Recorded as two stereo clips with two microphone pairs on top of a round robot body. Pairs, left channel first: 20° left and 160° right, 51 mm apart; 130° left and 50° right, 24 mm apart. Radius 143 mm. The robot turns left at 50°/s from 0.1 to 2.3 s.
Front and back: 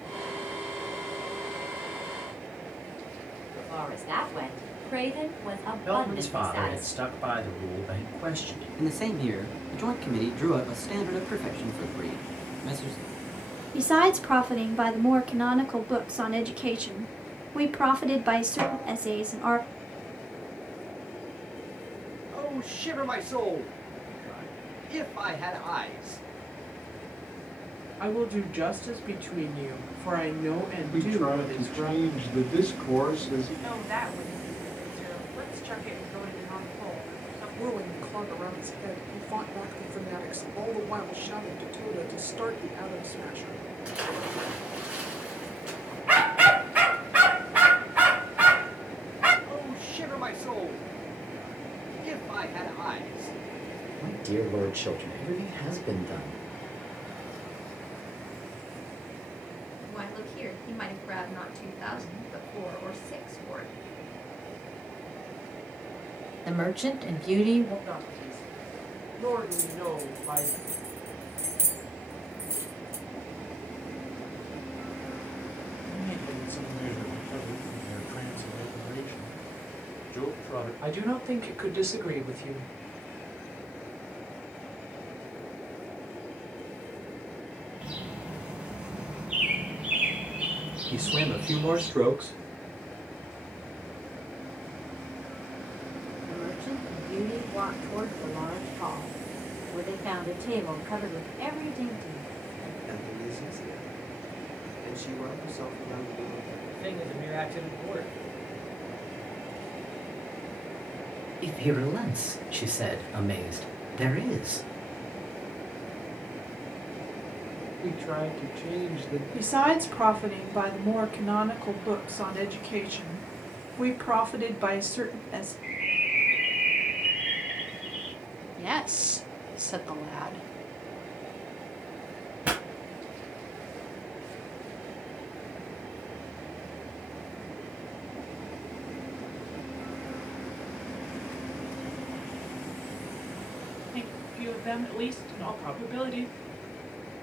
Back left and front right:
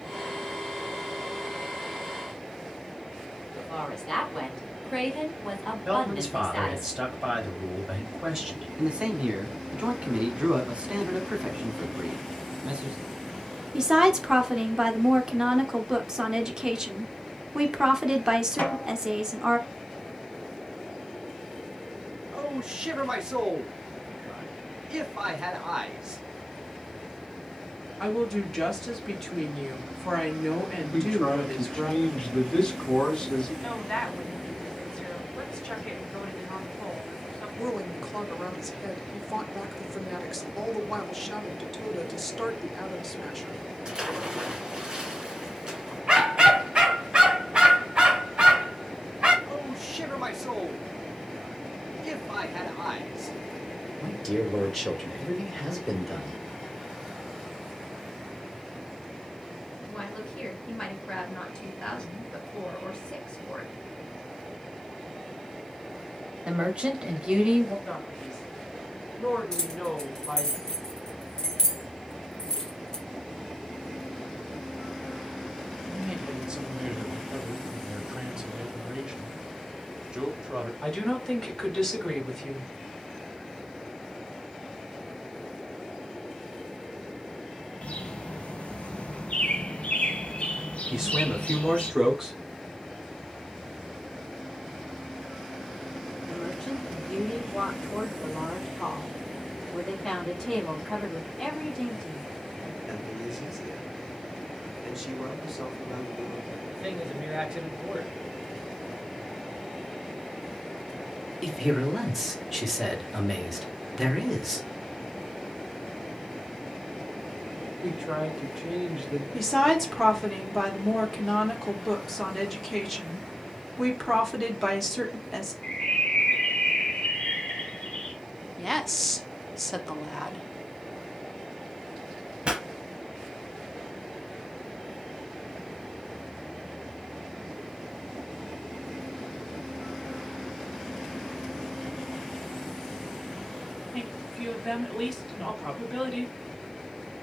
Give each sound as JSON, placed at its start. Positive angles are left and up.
{"t": 3.5, "sound": "a woman speaking", "azimuth_deg": -175, "distance_m": 1.6}
{"t": 5.8, "sound": "a man speaking", "azimuth_deg": -125, "distance_m": 2.0}
{"t": 8.8, "sound": "a man speaking", "azimuth_deg": -65, "distance_m": 1.1}
{"t": 13.7, "sound": "a woman speaking", "azimuth_deg": -115, "distance_m": 0.9}
{"t": 18.6, "sound": "a snare drum", "azimuth_deg": 140, "distance_m": 0.7}
{"t": 22.3, "sound": "a man speaking", "azimuth_deg": -110, "distance_m": 1.1}
{"t": 28.0, "sound": "a woman speaking", "azimuth_deg": 180, "distance_m": 1.4}
{"t": 30.9, "sound": "a man speaking", "azimuth_deg": 80, "distance_m": 1.7}
{"t": 33.6, "sound": "a woman speaking", "azimuth_deg": 145, "distance_m": 1.8}
{"t": 37.6, "sound": "a woman speaking", "azimuth_deg": -160, "distance_m": 1.0}
{"t": 43.9, "sound": "a splash", "azimuth_deg": -105, "distance_m": 1.8}
{"t": 46.1, "sound": "a dog barking", "azimuth_deg": -105, "distance_m": 0.9}
{"t": 49.5, "sound": "a man speaking", "azimuth_deg": -150, "distance_m": 1.0}
{"t": 54.0, "sound": "a man speaking", "azimuth_deg": -150, "distance_m": 2.0}
{"t": 59.9, "sound": "a woman speaking", "azimuth_deg": 95, "distance_m": 2.0}
{"t": 66.5, "sound": "a woman speaking", "azimuth_deg": -80, "distance_m": 1.0}
{"t": 67.8, "sound": "a man speaking", "azimuth_deg": 180, "distance_m": 2.0}
{"t": 69.5, "sound": "keys jangling", "azimuth_deg": -175, "distance_m": 1.7}
{"t": 75.9, "sound": "a man speaking", "azimuth_deg": 5, "distance_m": 1.1}
{"t": 80.8, "sound": "a woman speaking", "azimuth_deg": -165, "distance_m": 2.0}
{"t": 87.8, "sound": "a bird", "azimuth_deg": 130, "distance_m": 0.9}
{"t": 90.9, "sound": "a man speaking", "azimuth_deg": -130, "distance_m": 1.1}
{"t": 96.3, "sound": "a woman speaking", "azimuth_deg": -175, "distance_m": 1.6}
{"t": 102.8, "sound": "a man speaking", "azimuth_deg": -145, "distance_m": 1.3}
{"t": 106.7, "sound": "a man speaking", "azimuth_deg": -115, "distance_m": 1.3}
{"t": 111.4, "sound": "a man speaking", "azimuth_deg": -165, "distance_m": 1.4}
{"t": 117.8, "sound": "a man speaking", "azimuth_deg": -105, "distance_m": 1.3}
{"t": 119.3, "sound": "a woman speaking", "azimuth_deg": -160, "distance_m": 1.5}
{"t": 125.6, "sound": "a bird", "azimuth_deg": 115, "distance_m": 1.3}
{"t": 128.6, "sound": "a woman speaking", "azimuth_deg": 175, "distance_m": 0.8}
{"t": 132.4, "sound": "a pop", "azimuth_deg": -100, "distance_m": 0.7}
{"t": 143.9, "sound": "a woman speaking", "azimuth_deg": 75, "distance_m": 1.3}